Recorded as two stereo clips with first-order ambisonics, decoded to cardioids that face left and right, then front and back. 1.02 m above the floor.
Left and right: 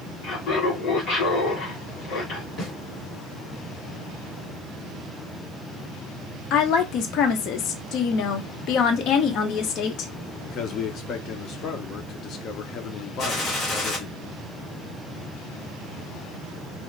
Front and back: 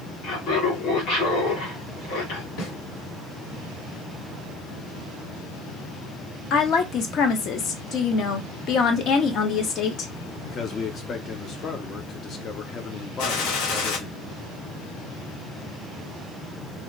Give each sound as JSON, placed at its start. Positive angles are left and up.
{"t": 0.2, "sound": "laughter", "azimuth_deg": 40, "distance_m": 1.4}
{"t": 2.6, "sound": "a snare drum", "azimuth_deg": 10, "distance_m": 2.0}
{"t": 6.5, "sound": "a woman speaking", "azimuth_deg": 45, "distance_m": 0.7}
{"t": 10.4, "sound": "a man speaking", "azimuth_deg": 55, "distance_m": 0.7}
{"t": 13.2, "sound": "a gunshot", "azimuth_deg": 20, "distance_m": 1.0}